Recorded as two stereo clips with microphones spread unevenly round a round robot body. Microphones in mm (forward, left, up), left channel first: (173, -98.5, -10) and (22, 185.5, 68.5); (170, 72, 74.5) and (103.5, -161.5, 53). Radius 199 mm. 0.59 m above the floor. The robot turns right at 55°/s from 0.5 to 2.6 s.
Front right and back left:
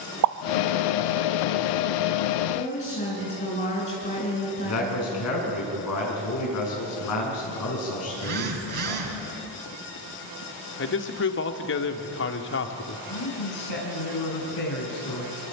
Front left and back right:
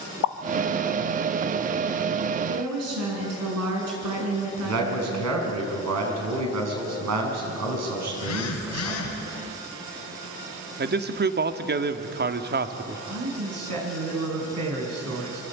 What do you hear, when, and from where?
0.2 s a pop: 80° left, 0.8 m
2.5 s a woman speaking: 140° right, 7 m; by 5.6 s 135° right, 7 m
4.6 s a man speaking: 110° right, 6.5 m
8.1 s a phone buzzing: 90° left, 4.5 m
10.8 s a man speaking: 85° right, 1.6 m
13.1 s a man speaking: 95° right, 6.5 m